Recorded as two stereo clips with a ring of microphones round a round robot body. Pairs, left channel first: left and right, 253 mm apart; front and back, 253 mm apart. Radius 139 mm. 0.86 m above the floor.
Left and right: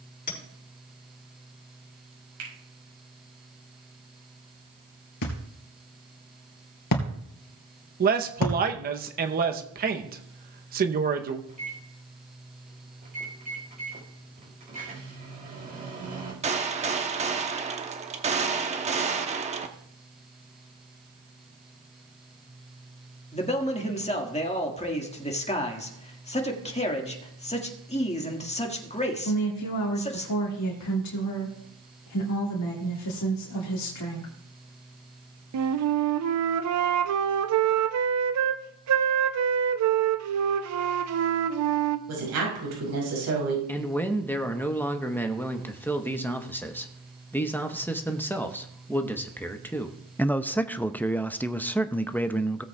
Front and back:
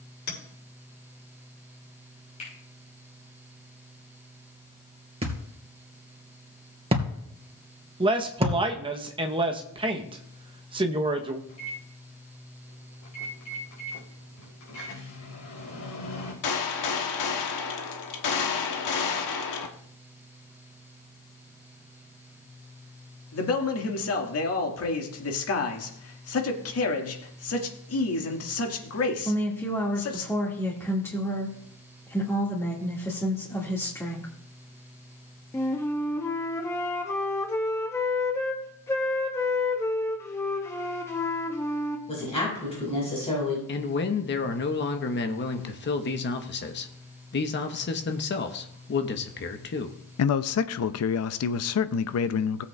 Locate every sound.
0.3 s a clink: 30° left, 4.5 m
2.4 s a finger snap: 65° right, 6 m
5.2 s a thud: 115° left, 2.5 m
8.0 s a man speaking: 120° right, 0.8 m
11.5 s a microwave: 35° right, 4.5 m
16.4 s a gunshot: 25° right, 1.0 m
23.3 s a man speaking: 25° left, 1.8 m
29.2 s a woman speaking: 80° left, 2 m
35.5 s a flute: 80° right, 0.7 m
42.1 s a woman speaking: 70° right, 6 m
43.7 s a man speaking: 10° left, 1.0 m
50.2 s a man speaking: 5° left, 0.6 m